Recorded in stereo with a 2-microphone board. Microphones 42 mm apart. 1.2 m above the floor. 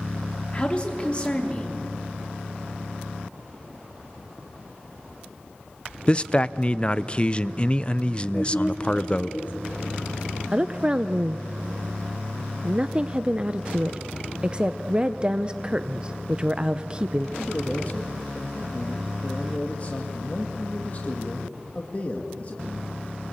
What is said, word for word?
How does it concern me? This fact need not occasion any uneasiness on the part of those. I looked around the room. Nothing had been added to it, except red damask curtains, which were out of keeping.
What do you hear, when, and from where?
0.5 s a man speaking: 25° left (ahead or behind), 3 m
6.1 s a man speaking: 25° left (ahead or behind), 0.5 m
8.3 s a woman speaking: 50° left (ahead or behind), 2.5 m
10.5 s a woman speaking: 25° right (ahead or behind), 0.7 m
17.4 s a man speaking: 40° left (ahead or behind), 1.9 m